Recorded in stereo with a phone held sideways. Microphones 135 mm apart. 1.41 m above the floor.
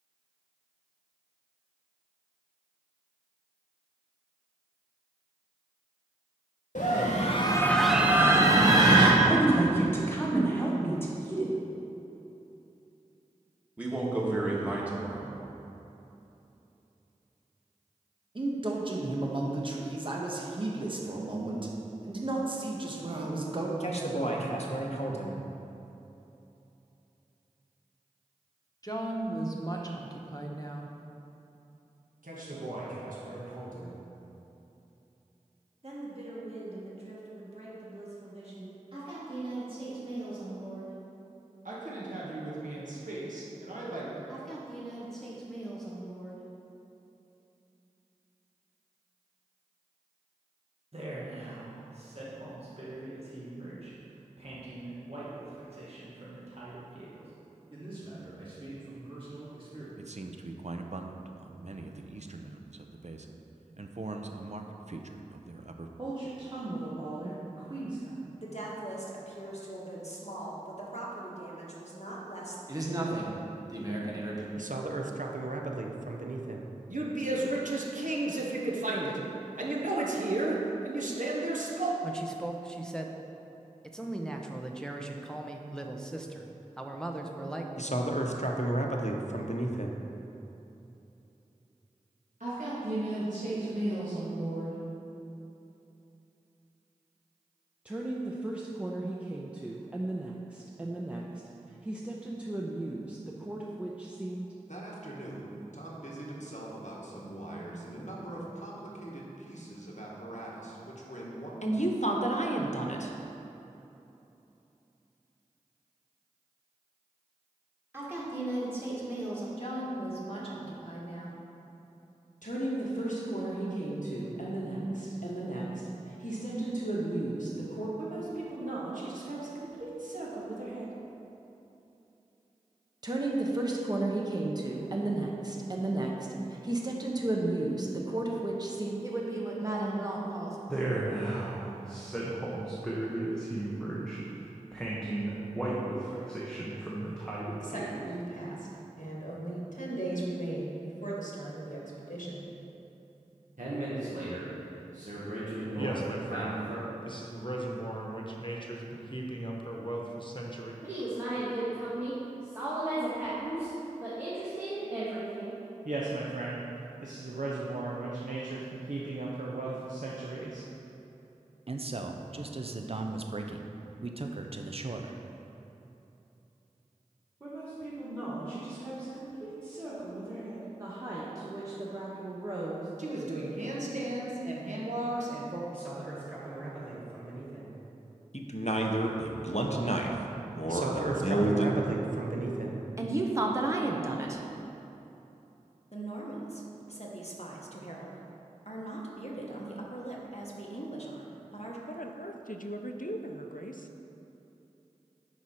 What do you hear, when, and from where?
6.8 s a scream: 70° left (ahead or behind), 0.8 m; by 9.1 s 30° right (ahead or behind), 1.7 m
9.2 s a woman speaking: 15° left (ahead or behind), 1.3 m
13.8 s a man speaking: 10° right (ahead or behind), 1.3 m
18.4 s a man speaking: 40° right (ahead or behind), 1.1 m
23.8 s a man speaking: 55° left (ahead or behind), 1.1 m
28.8 s a woman speaking: 30° left (ahead or behind), 0.9 m
32.2 s a man speaking: 85° right, 1.6 m
35.8 s a woman speaking: 50° right (ahead or behind), 1.9 m
38.9 s a woman speaking: 40° right (ahead or behind), 2.5 m
41.6 s a woman speaking: 75° right (ahead or behind), 1.7 m
44.3 s a woman speaking: 5° left (ahead or behind), 0.9 m
50.9 s a man speaking: 50° right (ahead or behind), 1.3 m
57.7 s a man speaking: 40° right (ahead or behind), 2.5 m
60.0 s a man speaking: 60° right (ahead or behind), 0.6 m
66.0 s a woman speaking: 35° right (ahead or behind), 1.1 m
68.4 s a woman speaking: 55° left (ahead or behind), 1.5 m
72.7 s a man speaking: 25° right (ahead or behind), 1.3 m
74.6 s a man speaking: 75° right (ahead or behind), 0.7 m
76.9 s a man speaking: 70° right (ahead or behind), 1.0 m
82.0 s a man speaking: 5° left (ahead or behind), 0.7 m
87.8 s a man speaking: 60° left (ahead or behind), 0.7 m
92.4 s a woman speaking: 70° right (ahead or behind), 1.7 m
97.8 s a woman speaking: 10° right (ahead or behind), 0.5 m
104.7 s a man speaking: 60° left (ahead or behind), 1.4 m
111.6 s a woman speaking: 60° left (ahead or behind), 0.9 m
117.9 s a woman speaking: 20° right (ahead or behind), 1.8 m
119.6 s a woman speaking: 45° left (ahead or behind), 1.7 m
122.4 s a woman speaking: 70° left (ahead or behind), 1.1 m
128.0 s a woman speaking: 75° right (ahead or behind), 1.6 m
133.0 s a woman speaking: 30° right (ahead or behind), 0.9 m
139.0 s a woman speaking: 25° right (ahead or behind), 1.2 m
140.7 s a man speaking: 5° left (ahead or behind), 1.0 m
147.6 s a woman speaking: 65° left (ahead or behind), 1.6 m
153.6 s a man speaking: 70° right (ahead or behind), 1.4 m
155.8 s a man speaking: 40° left (ahead or behind), 0.9 m
160.8 s a woman speaking: 15° right (ahead or behind), 1.3 m
165.8 s a man speaking: 70° right (ahead or behind), 0.8 m
171.7 s a man speaking: 45° right (ahead or behind), 0.6 m
177.4 s a woman speaking: 20° right (ahead or behind), 2 m
180.8 s a woman speaking: 25° right (ahead or behind), 0.8 m
183.0 s a woman speaking: 65° right (ahead or behind), 1.4 m
185.7 s a man speaking: 15° right (ahead or behind), 2 m
188.3 s a man speaking: 55° left (ahead or behind), 0.8 m
190.7 s a man speaking: 80° right, 1.0 m
193.0 s a woman speaking: 20° right (ahead or behind), 0.8 m
195.9 s a woman speaking: 55° left (ahead or behind), 1.1 m
201.9 s a woman speaking: 85° left, 0.5 m